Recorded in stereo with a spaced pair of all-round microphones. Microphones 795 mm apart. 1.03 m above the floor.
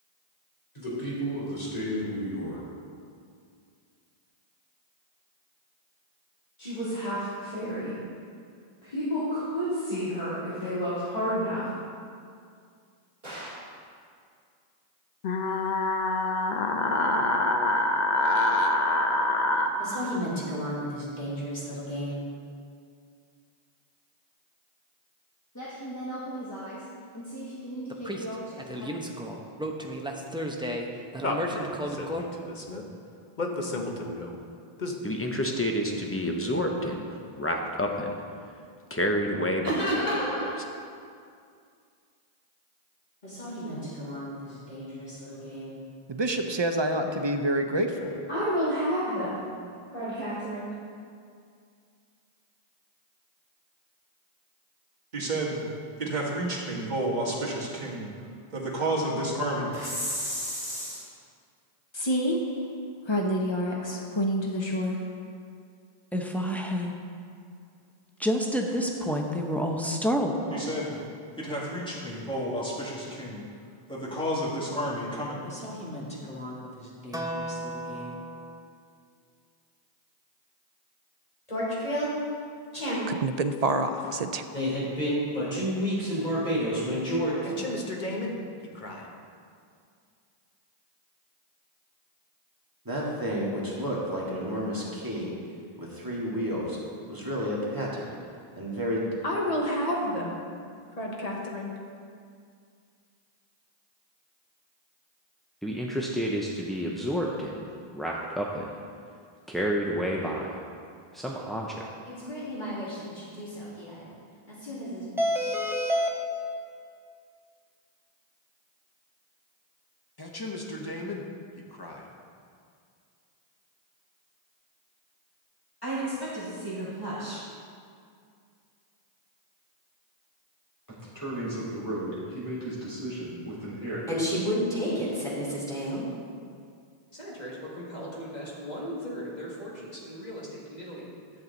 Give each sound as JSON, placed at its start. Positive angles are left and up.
{"t": 0.8, "sound": "a man speaking", "side_deg": 55, "distance_m": 3.5}
{"t": 6.6, "sound": "a woman speaking", "side_deg": 55, "distance_m": 3.0}
{"t": 13.2, "sound": "a gunshot", "side_deg": -55, "distance_m": 2.5}
{"t": 15.2, "sound": "frying", "side_deg": 65, "distance_m": 0.7}
{"t": 19.8, "sound": "a woman speaking", "side_deg": 65, "distance_m": 2.5}
{"t": 25.6, "sound": "a woman speaking", "side_deg": 20, "distance_m": 1.3}
{"t": 27.9, "sound": "a man speaking", "side_deg": -5, "distance_m": 0.8}
{"t": 31.2, "sound": "a man speaking", "side_deg": 70, "distance_m": 1.2}
{"t": 35.0, "sound": "a man speaking", "side_deg": 15, "distance_m": 0.8}
{"t": 39.6, "sound": "laughter", "side_deg": 60, "distance_m": 4.0}
{"t": 43.2, "sound": "a woman speaking", "side_deg": 70, "distance_m": 2.5}
{"t": 46.1, "sound": "a man speaking", "side_deg": -35, "distance_m": 0.6}
{"t": 48.3, "sound": "a woman speaking", "side_deg": 85, "distance_m": 4.0}
{"t": 55.1, "sound": "a man speaking", "side_deg": -70, "distance_m": 1.8}
{"t": 59.7, "sound": "a hiss", "side_deg": 35, "distance_m": 2.5}
{"t": 61.9, "sound": "a woman speaking", "side_deg": 35, "distance_m": 0.7}
{"t": 66.1, "sound": "a woman speaking", "side_deg": 0, "distance_m": 0.8}
{"t": 70.5, "sound": "a man speaking", "side_deg": 5, "distance_m": 2.0}
{"t": 75.4, "sound": "a woman speaking", "side_deg": 10, "distance_m": 1.9}
{"t": 77.1, "sound": "a guitar", "side_deg": -5, "distance_m": 0.8}
{"t": 81.5, "sound": "a woman speaking", "side_deg": 50, "distance_m": 3.5}
{"t": 83.1, "sound": "a woman speaking", "side_deg": -60, "distance_m": 0.5}
{"t": 84.5, "sound": "a man speaking", "side_deg": 75, "distance_m": 3.5}
{"t": 87.4, "sound": "a man speaking", "side_deg": 75, "distance_m": 1.3}
{"t": 92.8, "sound": "a man speaking", "side_deg": -25, "distance_m": 1.8}
{"t": 99.2, "sound": "a woman speaking", "side_deg": 50, "distance_m": 1.5}
{"t": 105.6, "sound": "a man speaking", "side_deg": 0, "distance_m": 0.6}
{"t": 112.1, "sound": "a woman speaking", "side_deg": 75, "distance_m": 2.5}
{"t": 115.2, "sound": "a doorbell", "side_deg": -5, "distance_m": 0.6}
{"t": 120.2, "sound": "a man speaking", "side_deg": 30, "distance_m": 1.1}
{"t": 125.8, "sound": "a woman speaking", "side_deg": 30, "distance_m": 4.0}
{"t": 130.9, "sound": "a man speaking", "side_deg": 25, "distance_m": 4.0}
{"t": 134.1, "sound": "a woman speaking", "side_deg": 5, "distance_m": 3.0}
{"t": 137.1, "sound": "a man speaking", "side_deg": 60, "distance_m": 2.0}